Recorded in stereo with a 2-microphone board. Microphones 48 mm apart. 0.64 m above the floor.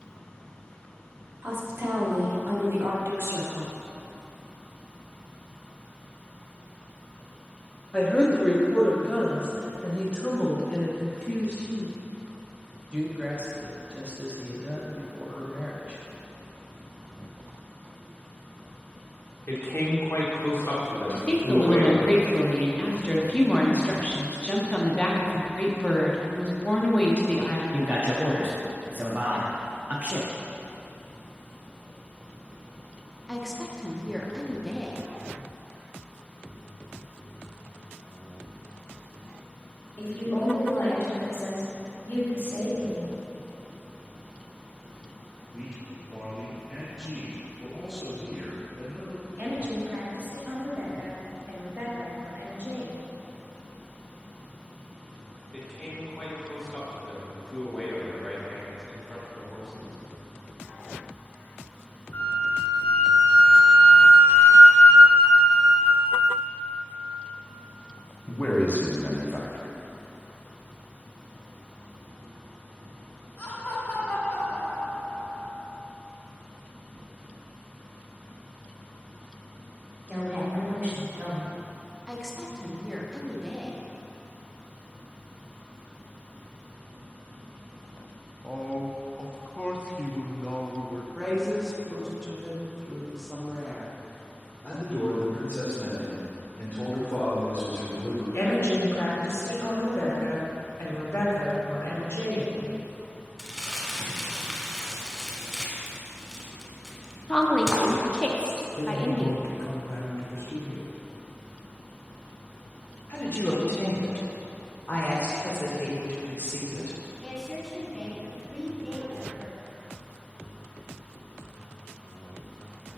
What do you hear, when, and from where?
1.4 s a woman speaking: 55° right (ahead or behind), 1.0 m
7.9 s a woman speaking: 30° left (ahead or behind), 1.0 m
12.9 s a man speaking: 30° right (ahead or behind), 0.9 m
19.5 s a man speaking: 60° left (ahead or behind), 1.4 m
21.1 s a woman speaking: 30° left (ahead or behind), 0.8 m
27.7 s a man speaking: 40° right (ahead or behind), 0.6 m
33.3 s a woman speaking: 5° right (ahead or behind), 0.6 m
40.0 s a woman speaking: 60° left (ahead or behind), 1.9 m
45.5 s a man speaking: 20° right (ahead or behind), 1.0 m
49.4 s a woman speaking: 40° right (ahead or behind), 1.3 m
55.5 s a man speaking: 10° right (ahead or behind), 1.4 m
62.1 s a flute: 55° left (ahead or behind), 1.1 m
68.3 s a man speaking: 35° left (ahead or behind), 0.9 m
73.4 s laughter: 40° left (ahead or behind), 1.6 m
80.1 s a woman speaking: 30° right (ahead or behind), 1.7 m
82.1 s a woman speaking: 5° left (ahead or behind), 0.8 m
88.4 s a man speaking: 25° left (ahead or behind), 0.6 m
91.2 s a woman speaking: centre (ahead or behind), 0.9 m
94.6 s a man speaking: 35° left (ahead or behind), 1.6 m
98.3 s a woman speaking: 65° left (ahead or behind), 1.5 m
103.4 s crumpling: 5° right (ahead or behind), 1.1 m
107.3 s a woman speaking: 25° left (ahead or behind), 0.7 m
108.8 s a man speaking: 65° left (ahead or behind), 1.2 m
113.1 s a woman speaking: 40° left (ahead or behind), 1.3 m
117.2 s a woman speaking: 5° left (ahead or behind), 1.5 m